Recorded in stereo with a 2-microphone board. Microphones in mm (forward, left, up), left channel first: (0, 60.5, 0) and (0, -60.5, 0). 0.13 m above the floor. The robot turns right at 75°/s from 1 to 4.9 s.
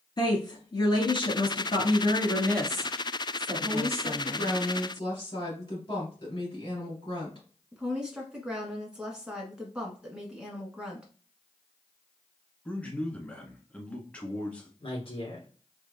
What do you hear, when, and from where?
0.2 s a woman speaking: 50° left, 1.6 m; by 4.5 s 50° right, 1.6 m
3.5 s a woman speaking: 45° right, 2.5 m; by 7.5 s 60° left, 2.5 m
7.7 s a woman speaking: 5° right (ahead or behind), 1.3 m
12.7 s a man speaking: 10° left (ahead or behind), 1.1 m
14.8 s a woman speaking: 50° left (ahead or behind), 2 m